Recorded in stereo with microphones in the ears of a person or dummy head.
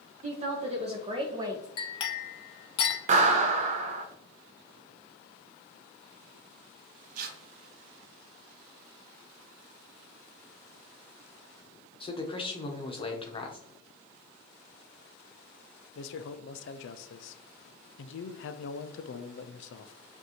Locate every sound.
0.2 s a woman speaking: 40° right (ahead or behind), 1.6 m; by 1.7 s 15° right (ahead or behind), 0.7 m
1.8 s a clink: 35° left (ahead or behind), 0.8 m
3.1 s a clap: 40° right (ahead or behind), 0.6 m
7.2 s tearing paper: 55° right (ahead or behind), 0.7 m
12.0 s a man speaking: 30° left (ahead or behind), 1.0 m
15.9 s a man speaking: 70° left (ahead or behind), 0.6 m